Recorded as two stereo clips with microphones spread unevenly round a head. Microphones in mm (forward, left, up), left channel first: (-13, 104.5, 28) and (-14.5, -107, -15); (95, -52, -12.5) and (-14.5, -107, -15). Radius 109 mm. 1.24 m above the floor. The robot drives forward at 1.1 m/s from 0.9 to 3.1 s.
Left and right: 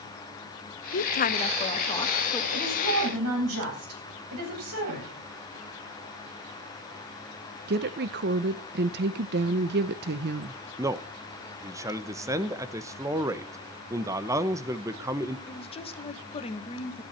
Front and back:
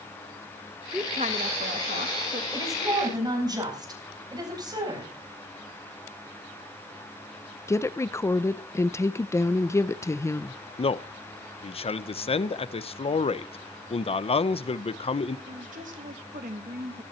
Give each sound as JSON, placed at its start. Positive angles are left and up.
{"t": 0.9, "sound": "a woman speaking", "azimuth_deg": 130, "distance_m": 0.8}
{"t": 2.5, "sound": "a woman speaking", "azimuth_deg": -95, "distance_m": 9.0}
{"t": 7.7, "sound": "a woman speaking", "azimuth_deg": -45, "distance_m": 0.6}
{"t": 10.8, "sound": "a man speaking", "azimuth_deg": -15, "distance_m": 0.8}
{"t": 15.5, "sound": "a woman speaking", "azimuth_deg": 155, "distance_m": 1.6}